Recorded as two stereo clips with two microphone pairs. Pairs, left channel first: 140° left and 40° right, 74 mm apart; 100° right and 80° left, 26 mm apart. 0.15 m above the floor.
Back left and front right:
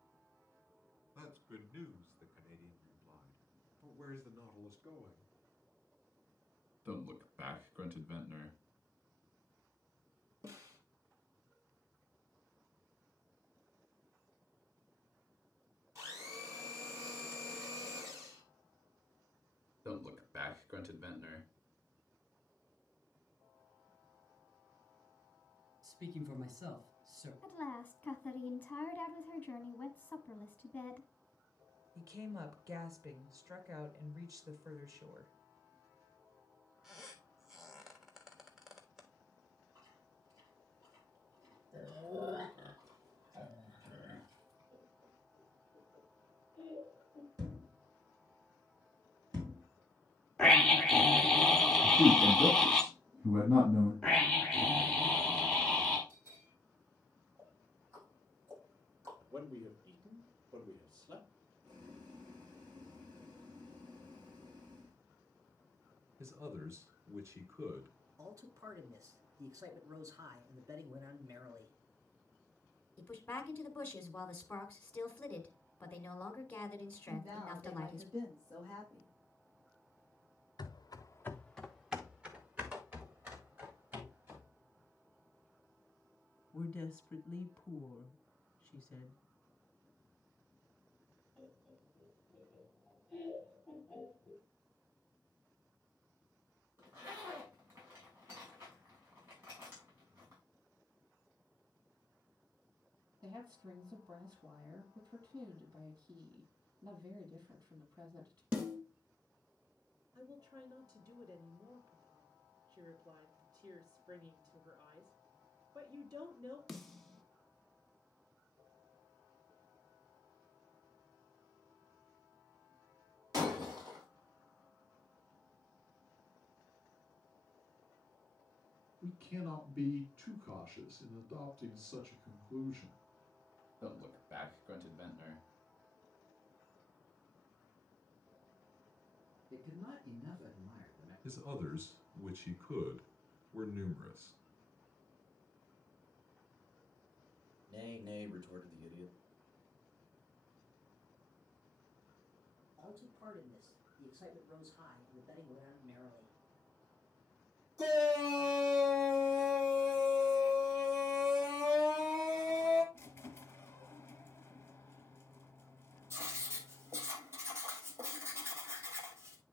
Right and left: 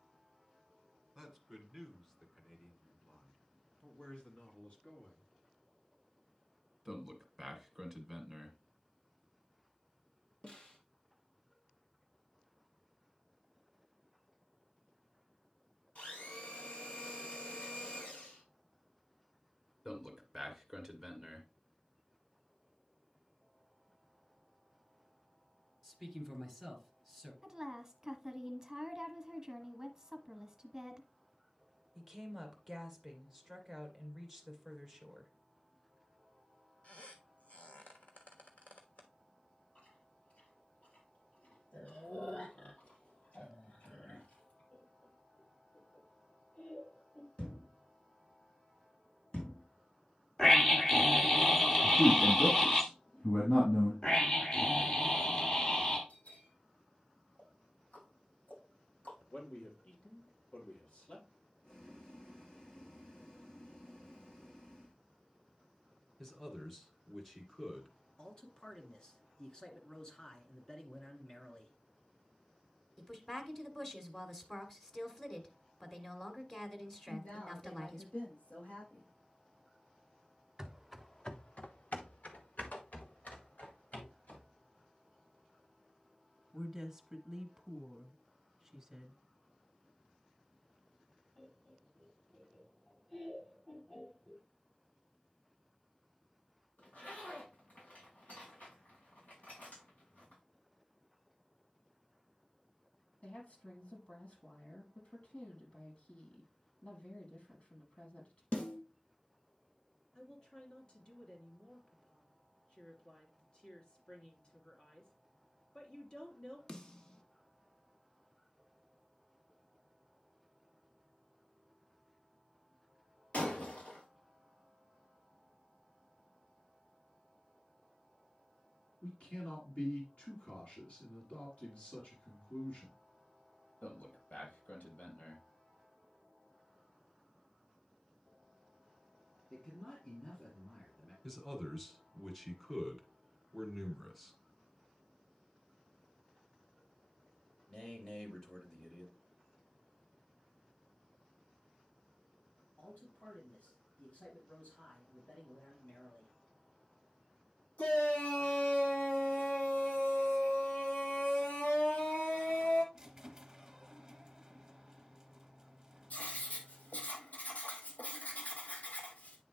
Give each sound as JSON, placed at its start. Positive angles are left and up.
{"t": 1.1, "sound": "a man speaking", "azimuth_deg": -10, "distance_m": 1.9}
{"t": 6.8, "sound": "a man speaking", "azimuth_deg": -5, "distance_m": 1.9}
{"t": 10.4, "sound": "a snare drum", "azimuth_deg": -60, "distance_m": 1.9}
{"t": 15.9, "sound": "a blender", "azimuth_deg": -85, "distance_m": 3.0}
{"t": 19.9, "sound": "a man speaking", "azimuth_deg": -10, "distance_m": 2.5}
{"t": 25.8, "sound": "a man speaking", "azimuth_deg": -20, "distance_m": 2.5}
{"t": 27.4, "sound": "a woman speaking", "azimuth_deg": 120, "distance_m": 1.2}
{"t": 31.9, "sound": "a woman speaking", "azimuth_deg": -10, "distance_m": 2.5}
{"t": 36.8, "sound": "a squeak", "azimuth_deg": -125, "distance_m": 1.1}
{"t": 39.8, "sound": "chewing", "azimuth_deg": -75, "distance_m": 3.5}
{"t": 44.7, "sound": "laughter", "azimuth_deg": -60, "distance_m": 4.0}
{"t": 47.4, "sound": "a thud", "azimuth_deg": -60, "distance_m": 5.0}
{"t": 50.4, "sound": "a scream", "azimuth_deg": -150, "distance_m": 1.3}
{"t": 51.8, "sound": "a man speaking", "azimuth_deg": -100, "distance_m": 3.5}
{"t": 54.0, "sound": "a scream", "azimuth_deg": -125, "distance_m": 1.6}
{"t": 56.1, "sound": "a bell", "azimuth_deg": -95, "distance_m": 4.0}
{"t": 57.4, "sound": "ticking", "azimuth_deg": -90, "distance_m": 5.0}
{"t": 59.2, "sound": "a man speaking", "azimuth_deg": -60, "distance_m": 4.0}
{"t": 61.6, "sound": "boiling", "azimuth_deg": -50, "distance_m": 2.5}
{"t": 66.2, "sound": "a man speaking", "azimuth_deg": -30, "distance_m": 1.9}
{"t": 68.2, "sound": "a man speaking", "azimuth_deg": -50, "distance_m": 1.7}
{"t": 73.0, "sound": "a woman speaking", "azimuth_deg": -165, "distance_m": 1.3}
{"t": 77.1, "sound": "a woman speaking", "azimuth_deg": -85, "distance_m": 6.5}
{"t": 80.6, "sound": "running footsteps", "azimuth_deg": 150, "distance_m": 0.9}
{"t": 86.5, "sound": "a woman speaking", "azimuth_deg": 105, "distance_m": 1.1}
{"t": 91.4, "sound": "laughter", "azimuth_deg": -135, "distance_m": 2.0}
{"t": 96.8, "sound": "a zipper", "azimuth_deg": -90, "distance_m": 6.0}
{"t": 103.2, "sound": "a woman speaking", "azimuth_deg": -60, "distance_m": 4.5}
{"t": 108.5, "sound": "a snare drum", "azimuth_deg": -105, "distance_m": 2.0}
{"t": 110.2, "sound": "a woman speaking", "azimuth_deg": -50, "distance_m": 3.0}
{"t": 116.7, "sound": "a snare drum", "azimuth_deg": -135, "distance_m": 0.8}
{"t": 123.3, "sound": "breaking glass", "azimuth_deg": -70, "distance_m": 5.0}
{"t": 129.0, "sound": "a man speaking", "azimuth_deg": -90, "distance_m": 2.5}
{"t": 133.8, "sound": "a man speaking", "azimuth_deg": -90, "distance_m": 4.0}
{"t": 139.5, "sound": "a man speaking", "azimuth_deg": -40, "distance_m": 3.0}
{"t": 141.2, "sound": "a man speaking", "azimuth_deg": -20, "distance_m": 1.9}
{"t": 147.7, "sound": "a man speaking", "azimuth_deg": -40, "distance_m": 3.0}
{"t": 152.8, "sound": "a man speaking", "azimuth_deg": -90, "distance_m": 4.5}
{"t": 157.8, "sound": "a shout", "azimuth_deg": -75, "distance_m": 4.5}
{"t": 162.9, "sound": "a squeak", "azimuth_deg": 125, "distance_m": 0.9}
{"t": 166.1, "sound": "writing", "azimuth_deg": -90, "distance_m": 1.6}